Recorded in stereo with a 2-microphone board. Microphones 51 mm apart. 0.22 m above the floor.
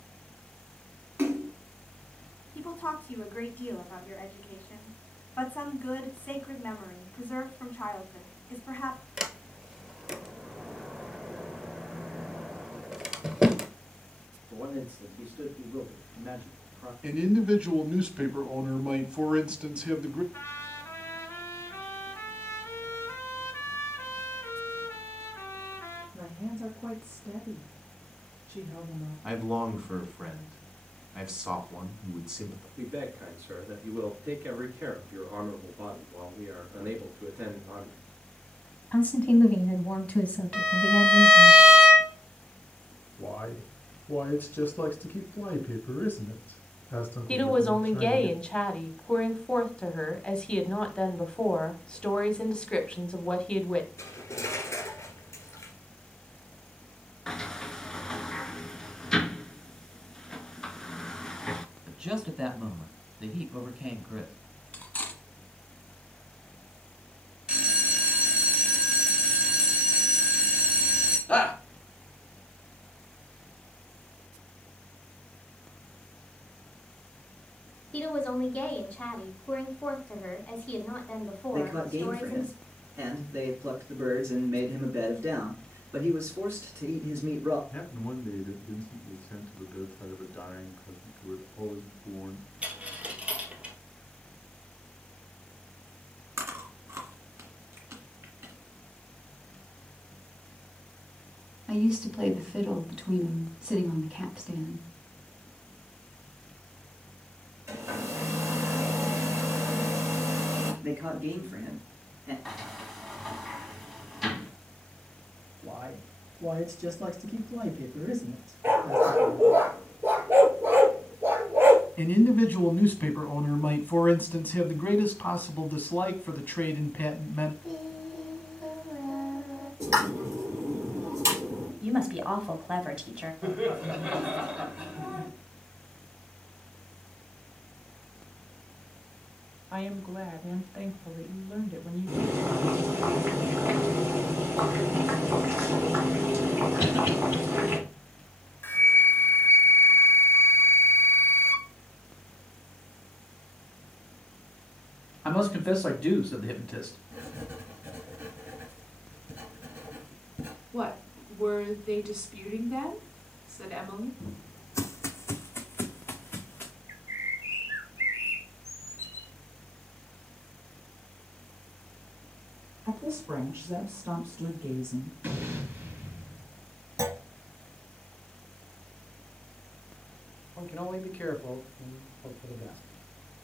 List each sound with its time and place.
1.2 s a splash: 55° right (ahead or behind), 1.4 m
2.5 s a woman speaking: 35° left (ahead or behind), 1.4 m
9.2 s a sliding door: 15° right (ahead or behind), 0.6 m
14.5 s a man speaking: 35° right (ahead or behind), 2.5 m
17.0 s a man speaking: 20° right (ahead or behind), 1.0 m
20.3 s a trumpet: 55° left (ahead or behind), 1.7 m
26.1 s a woman speaking: 55° right (ahead or behind), 2.5 m
29.2 s a man speaking: 15° right (ahead or behind), 1.8 m
32.8 s a man speaking: 60° right (ahead or behind), 3 m
38.9 s a woman speaking: 30° left (ahead or behind), 1.2 m
40.5 s a violin: 10° right (ahead or behind), 1.5 m
43.2 s a man speaking: 30° left (ahead or behind), 1.1 m
47.3 s a woman speaking: 20° left (ahead or behind), 1.0 m
54.0 s cutlery clinking: 70° left (ahead or behind), 2 m
57.3 s a sliding door: 10° left (ahead or behind), 0.5 m
61.9 s a man speaking: 15° right (ahead or behind), 1.6 m
64.7 s cutlery clinking: 30° left (ahead or behind), 1.1 m
67.5 s a bell: 20° right (ahead or behind), 1.5 m
71.3 s a shout: 25° left (ahead or behind), 1.2 m
77.9 s a woman speaking: 20° left (ahead or behind), 2 m
81.5 s a man speaking: 60° right (ahead or behind), 3 m
87.7 s a man speaking: 25° left (ahead or behind), 1.3 m
92.6 s a dropped coin: 25° right (ahead or behind), 1.5 m
96.4 s chewing: 60° right (ahead or behind), 2.0 m
101.7 s a woman speaking: 15° right (ahead or behind), 1.8 m
107.7 s a hair dryer: 70° right (ahead or behind), 3.5 m
110.8 s a man speaking: 45° right (ahead or behind), 2.5 m
112.5 s a sliding door: centre (ahead or behind), 1.4 m
115.6 s a man speaking: 70° right (ahead or behind), 3.5 m
118.6 s a dog barking: 50° right (ahead or behind), 1.5 m
122.0 s a man speaking: 35° left (ahead or behind), 1.2 m
127.6 s singing: 5° left (ahead or behind), 1.7 m
129.8 s a pop: 75° right (ahead or behind), 3.5 m
131.8 s a woman speaking: 20° right (ahead or behind), 1.5 m
133.4 s laughter: 25° right (ahead or behind), 1.6 m
139.7 s a woman speaking: 15° right (ahead or behind), 1.0 m
142.1 s boiling: 50° right (ahead or behind), 2.5 m
146.8 s a cough: 75° right (ahead or behind), 4 m
148.6 s a flute: 45° left (ahead or behind), 0.6 m
155.2 s a man speaking: 15° left (ahead or behind), 1.1 m
157.1 s writing: 50° right (ahead or behind), 2.5 m
160.7 s a woman speaking: 15° right (ahead or behind), 2.5 m
164.2 s footsteps: 60° left (ahead or behind), 0.5 m; by 166.7 s 40° left (ahead or behind), 1.5 m
166.9 s a bird: 75° right (ahead or behind), 1.0 m
172.8 s a woman speaking: 55° right (ahead or behind), 2 m
175.2 s an explosion: 50° right (ahead or behind), 3 m
177.0 s a clunk: 85° right, 0.6 m
180.6 s a man speaking: 30° left (ahead or behind), 1.1 m